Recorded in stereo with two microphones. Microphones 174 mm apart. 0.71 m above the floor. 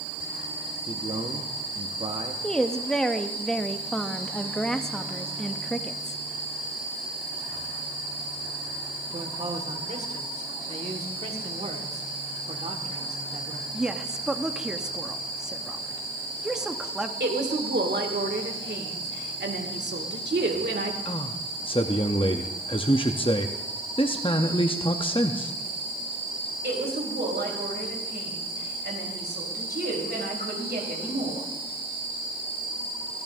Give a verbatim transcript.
He groaned and cried. He is very, very fond of grasshoppers and crickets. Your foes are Christians. They use Christian words for doctrines that were... Yes, but look here, Squirrel, said Robert. You're so clever. It was the wool I ordered at Haynes, and then he sold it to you, and I... Ah, said the young lady, as who should say, this man at least talks sense. It was the wool I ordered at Haynes, and then he sold it to you, and I couldn't get any more.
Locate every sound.
0.9 s a man speaking: 35° right (ahead or behind), 1.0 m
2.4 s a woman speaking: 5° left (ahead or behind), 0.6 m
9.1 s a man speaking: 40° right (ahead or behind), 1.6 m
13.7 s a woman speaking: 5° right (ahead or behind), 0.8 m
17.2 s a woman speaking: 70° right (ahead or behind), 1.9 m
21.1 s a man speaking: 30° left (ahead or behind), 0.6 m
26.6 s a woman speaking: 65° right (ahead or behind), 3.5 m